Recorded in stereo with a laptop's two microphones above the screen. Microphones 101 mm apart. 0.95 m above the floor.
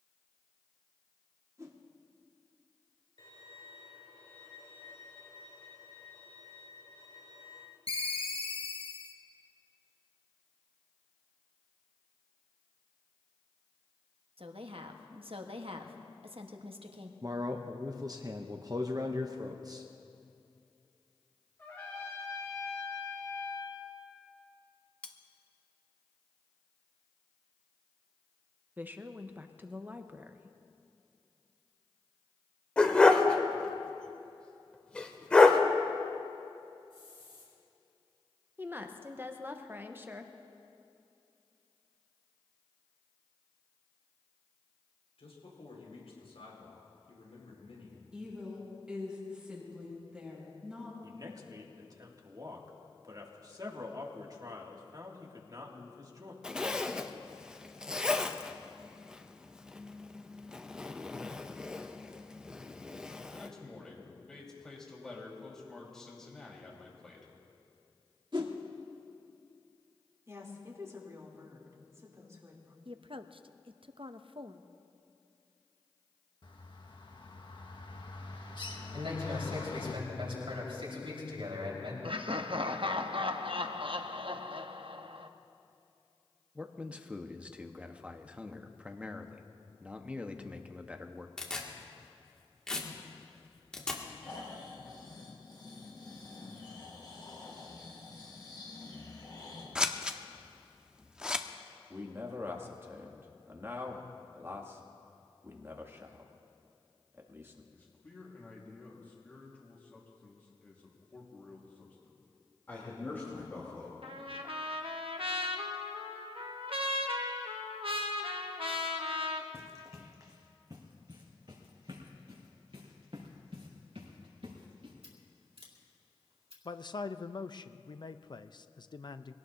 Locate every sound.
1.6 s a whoosh: 30° right (ahead or behind), 1.8 m
3.2 s a violin: 50° left (ahead or behind), 2.5 m
7.9 s a ringtone: 70° left (ahead or behind), 1.0 m
14.4 s a woman speaking: 65° right (ahead or behind), 1.2 m
17.2 s a man speaking: 40° right (ahead or behind), 0.7 m
21.6 s a trumpet: 25° left (ahead or behind), 3 m
25.0 s cutlery clinking: 10° left (ahead or behind), 0.6 m
28.8 s a woman speaking: 20° right (ahead or behind), 0.9 m
32.8 s a dog barking: 10° left (ahead or behind), 0.9 m
36.9 s a hiss: 60° left (ahead or behind), 5.5 m
38.6 s a woman speaking: 20° right (ahead or behind), 0.8 m
45.2 s a man speaking: 75° left (ahead or behind), 5 m
48.1 s a woman speaking: 10° right (ahead or behind), 7 m
51.0 s a man speaking: 40° right (ahead or behind), 2.5 m
56.4 s a zipper: 5° right (ahead or behind), 0.5 m
63.3 s a man speaking: 5° left (ahead or behind), 4.5 m
68.3 s a whoosh: 50° right (ahead or behind), 1.7 m
70.3 s a woman speaking: 30° right (ahead or behind), 3 m
72.8 s a woman speaking: 60° right (ahead or behind), 0.6 m
76.4 s a bird: 50° left (ahead or behind), 1.5 m
78.9 s a man speaking: 60° right (ahead or behind), 5 m
82.0 s laughter: 60° right (ahead or behind), 1.0 m
86.5 s a man speaking: 15° right (ahead or behind), 1.2 m
91.4 s tearing paper: 5° left (ahead or behind), 2 m
94.2 s snoring: 50° left (ahead or behind), 3.5 m
99.8 s scissors: 10° right (ahead or behind), 0.5 m
101.9 s a man speaking: 25° right (ahead or behind), 2 m
107.7 s a man speaking: 20° left (ahead or behind), 1.7 m
112.7 s a man speaking: 20° left (ahead or behind), 3 m
114.0 s a trumpet: 65° right (ahead or behind), 1.0 m
119.5 s running footsteps: 30° right (ahead or behind), 2.5 m; by 124.9 s 65° right (ahead or behind), 5 m
125.0 s scissors: 70° right (ahead or behind), 2.5 m
126.7 s a man speaking: 45° left (ahead or behind), 0.5 m